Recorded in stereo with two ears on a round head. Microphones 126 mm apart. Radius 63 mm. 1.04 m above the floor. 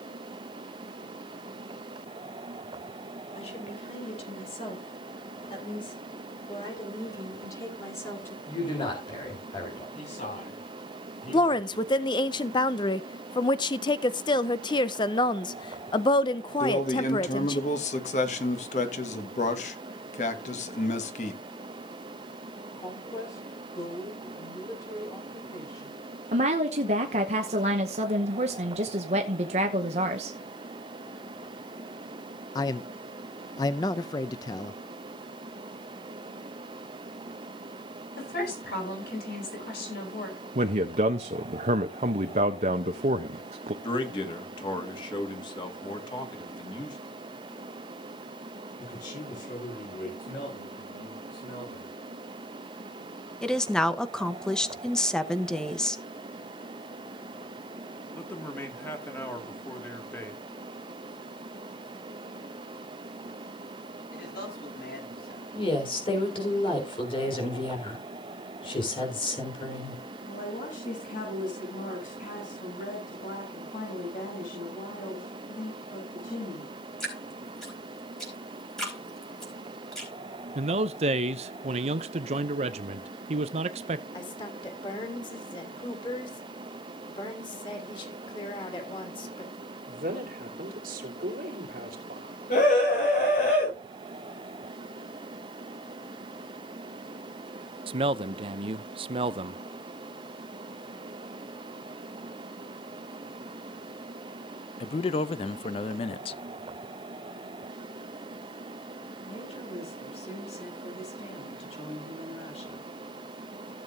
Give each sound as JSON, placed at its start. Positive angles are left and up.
{"t": 3.4, "sound": "a woman speaking", "side_deg": 50, "distance_m": 5.5}
{"t": 8.5, "sound": "a man speaking", "side_deg": 40, "distance_m": 3.5}
{"t": 9.9, "sound": "a man speaking", "side_deg": 55, "distance_m": 9.0}
{"t": 11.3, "sound": "a woman speaking", "side_deg": 35, "distance_m": 0.5}
{"t": 16.6, "sound": "a man speaking", "side_deg": 55, "distance_m": 1.3}
{"t": 22.8, "sound": "a woman speaking", "side_deg": 25, "distance_m": 4.5}
{"t": 26.3, "sound": "a woman speaking", "side_deg": -50, "distance_m": 0.9}
{"t": 32.5, "sound": "a man speaking", "side_deg": 30, "distance_m": 0.5}
{"t": 38.2, "sound": "a woman speaking", "side_deg": 85, "distance_m": 9.5}
{"t": 40.5, "sound": "a man speaking", "side_deg": -50, "distance_m": 0.6}
{"t": 43.8, "sound": "a man speaking", "side_deg": 35, "distance_m": 1.7}
{"t": 48.8, "sound": "a man speaking", "side_deg": 60, "distance_m": 9.0}
{"t": 50.2, "sound": "a man speaking", "side_deg": 90, "distance_m": 8.0}
{"t": 53.4, "sound": "a woman speaking", "side_deg": 5, "distance_m": 0.8}
{"t": 58.1, "sound": "a man speaking", "side_deg": 15, "distance_m": 2.0}
{"t": 64.1, "sound": "a man speaking", "side_deg": 85, "distance_m": 8.0}
{"t": 65.5, "sound": "a woman speaking", "side_deg": 40, "distance_m": 4.0}
{"t": 70.3, "sound": "a woman speaking", "side_deg": 70, "distance_m": 6.0}
{"t": 77.0, "sound": "dripping", "side_deg": 5, "distance_m": 4.5}
{"t": 80.5, "sound": "a man speaking", "side_deg": -50, "distance_m": 0.5}
{"t": 84.1, "sound": "a woman speaking", "side_deg": 35, "distance_m": 3.0}
{"t": 89.9, "sound": "a man speaking", "side_deg": -70, "distance_m": 3.0}
{"t": 92.5, "sound": "a scream", "side_deg": 70, "distance_m": 5.5}
{"t": 97.9, "sound": "a man speaking", "side_deg": -40, "distance_m": 0.5}
{"t": 104.8, "sound": "a man speaking", "side_deg": 45, "distance_m": 0.5}
{"t": 109.2, "sound": "a woman speaking", "side_deg": 50, "distance_m": 5.0}